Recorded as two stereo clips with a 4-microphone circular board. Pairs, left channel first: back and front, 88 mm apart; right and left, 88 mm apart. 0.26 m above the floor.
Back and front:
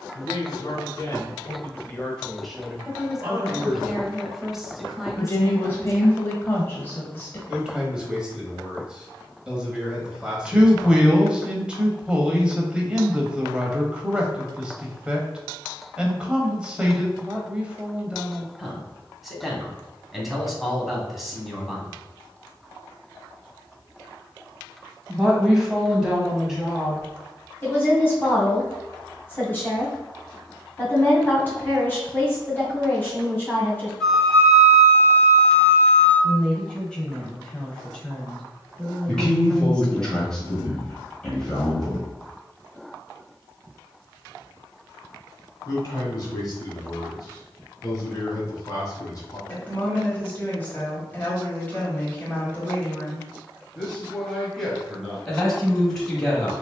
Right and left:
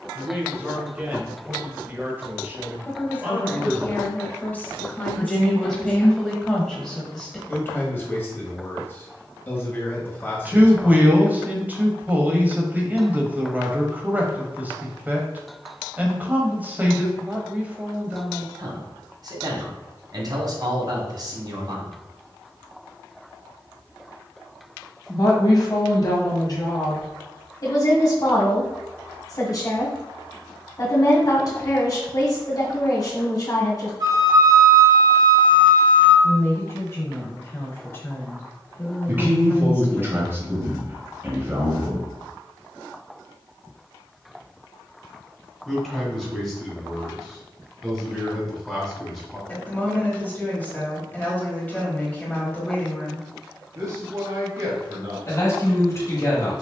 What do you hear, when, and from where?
0.1 s a man speaking: 160° left, 1.7 m; by 3.9 s 20° left, 1.3 m
2.9 s a woman speaking: 80° right, 1.0 m
5.2 s a woman speaking: 175° right, 1.0 m
7.5 s a man speaking: 70° right, 1.6 m
10.4 s a man speaking: 60° left, 1.0 m
17.2 s a woman speaking: 50° left, 0.9 m
18.6 s a man speaking: 85° left, 1.5 m
25.1 s a woman speaking: 85° right, 1.8 m
27.6 s a woman speaking: 110° right, 2 m
34.0 s a flute: 100° left, 1.3 m
36.2 s a woman speaking: 110° right, 1.0 m
39.1 s a man speaking: 105° left, 1.5 m
45.6 s a man speaking: 175° left, 1.5 m
49.5 s a woman speaking: 140° right, 1.6 m
53.8 s a man speaking: 95° left, 1.3 m
55.3 s a man speaking: 105° right, 1.4 m